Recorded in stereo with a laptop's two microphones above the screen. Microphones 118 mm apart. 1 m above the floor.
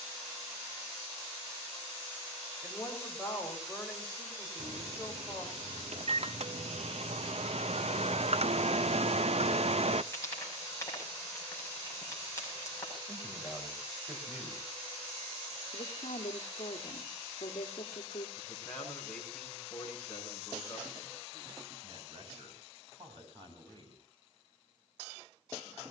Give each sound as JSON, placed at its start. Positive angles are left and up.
{"t": 2.6, "sound": "a woman speaking", "side_deg": 0, "distance_m": 4.5}
{"t": 4.6, "sound": "a microwave", "side_deg": -60, "distance_m": 0.6}
{"t": 10.1, "sound": "frying", "side_deg": 25, "distance_m": 6.5}
{"t": 13.1, "sound": "a man speaking", "side_deg": -10, "distance_m": 4.5}
{"t": 15.7, "sound": "a woman speaking", "side_deg": 70, "distance_m": 2.0}
{"t": 18.4, "sound": "a man speaking", "side_deg": 10, "distance_m": 8.5}
{"t": 21.8, "sound": "a man speaking", "side_deg": -45, "distance_m": 6.0}